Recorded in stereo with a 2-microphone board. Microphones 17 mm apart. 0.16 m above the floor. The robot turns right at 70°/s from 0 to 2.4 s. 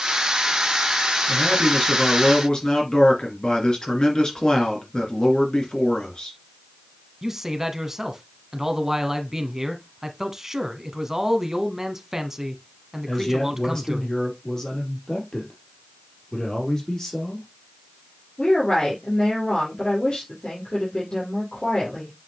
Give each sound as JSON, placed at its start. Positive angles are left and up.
{"t": 1.3, "sound": "a man speaking", "azimuth_deg": 15, "distance_m": 2.5}
{"t": 7.2, "sound": "a man speaking", "side_deg": -25, "distance_m": 1.0}
{"t": 13.1, "sound": "a man speaking", "side_deg": 45, "distance_m": 3.5}
{"t": 18.4, "sound": "a woman speaking", "side_deg": 65, "distance_m": 4.0}